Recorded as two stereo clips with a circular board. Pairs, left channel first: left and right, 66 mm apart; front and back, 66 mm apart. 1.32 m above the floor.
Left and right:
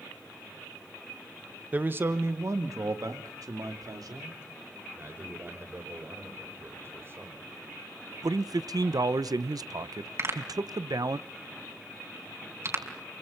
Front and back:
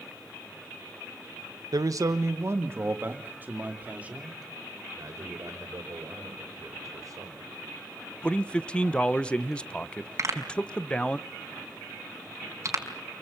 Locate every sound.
1.7 s a man speaking: 155° right, 1.2 m; by 4.4 s 110° right, 4 m
5.0 s a man speaking: 145° right, 5.5 m
8.2 s a man speaking: 75° right, 0.7 m
10.2 s a pop: 135° right, 5.5 m